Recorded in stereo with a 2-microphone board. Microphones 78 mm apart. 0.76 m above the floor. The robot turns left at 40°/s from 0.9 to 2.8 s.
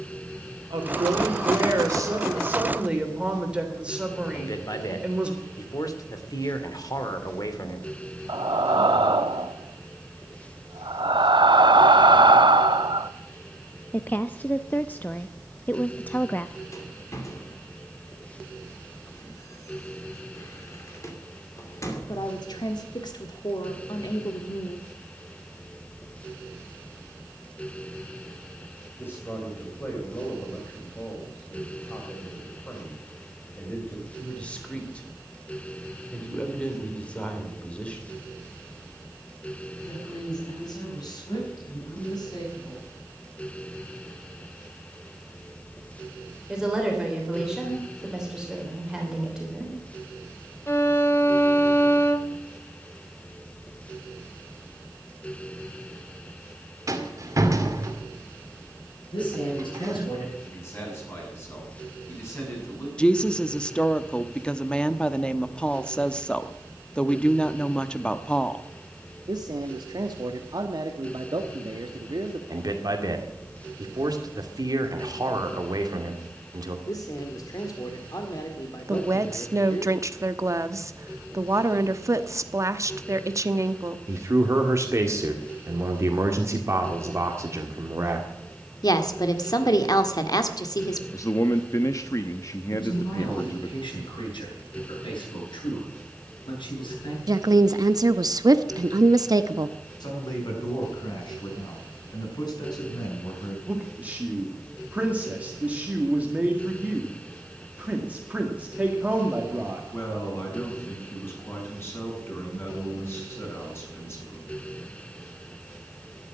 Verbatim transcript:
of going there suddenly upon the deck of the submarine. Bit by bit, and was he forced the fear and horror away from him. It passed to the third story. It was the telegraph. But I was transfixed with horror, unable to move. This started to play a row of electric balls at the top end of the frame, and into you were discreet, and you evidently desired the position. Kathleen answer was swift and unmistakable. Here's a letter for you, Felicia, said Mister Sterling, handing it to her. This man was transported. You can satisfy yourself. He descended to live. Jesus is historical because a man by the name of Paul says so, though we do not know much about Paul. This sand was transported automatically by belt conveyors to the rear of the boat. And bit by bit, he forced the fear and horror away from him until this sand was transported automatically by the wet snow drenched their gloves. The water underfoot splashed their itching ankle. He threw her her spacesuit and one of the emergency bottles of oxygen from the rack. Yes, but if somebody else had asked to see his... As the woman finished reading, she handed the paper to the patient creature. Her face spoke true. When she was thanked... Jacqueline's answer was swift and unmistakable. Suddenly, a door crashed without, and the footsteps of men were heard. Look at the shoe. Princess, the shoe was made for you. Prince, prince, take home my bride. Well, I don't think he was quite himself during that illness, said Alice Vincent.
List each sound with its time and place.
0.7 s a woman speaking: 90° right, 3.5 m; by 5.3 s 165° right, 3.5 m
4.3 s a man speaking: 50° left (ahead or behind), 2 m
8.3 s breathing: 80° right, 0.7 m
13.9 s a woman speaking: 25° left (ahead or behind), 0.5 m
16.7 s a rattle: 40° left (ahead or behind), 2.5 m
22.1 s a woman speaking: 60° left (ahead or behind), 1.5 m
29.0 s a man speaking: 30° left (ahead or behind), 3 m
34.2 s a man speaking: 15° left (ahead or behind), 3.5 m
39.8 s a woman speaking: 60° left (ahead or behind), 6 m
46.5 s a woman speaking: 10° right (ahead or behind), 3 m
50.7 s a violin: 30° left (ahead or behind), 1.0 m
56.9 s a rattle: 45° right (ahead or behind), 2 m
59.1 s a man speaking: 85° left, 9 m
60.4 s a man speaking: 35° left (ahead or behind), 7 m
63.0 s a woman speaking: 15° left (ahead or behind), 0.9 m
69.3 s a man speaking: 65° right (ahead or behind), 1.2 m
72.5 s a man speaking: 55° right (ahead or behind), 2.5 m
76.9 s a man speaking: 50° left (ahead or behind), 1.8 m
78.9 s a woman speaking: 40° right (ahead or behind), 1.0 m
84.1 s a man speaking: 40° right (ahead or behind), 1.7 m
88.8 s a woman speaking: 55° left (ahead or behind), 1.7 m
91.1 s a man speaking: 45° left (ahead or behind), 0.8 m
92.7 s a man speaking: 85° left, 9.5 m
97.3 s a woman speaking: 55° right (ahead or behind), 0.8 m
100.0 s a man speaking: 60° left (ahead or behind), 6.5 m
103.7 s a man speaking: 20° right (ahead or behind), 1.9 m
109.9 s a man speaking: 30° left (ahead or behind), 7 m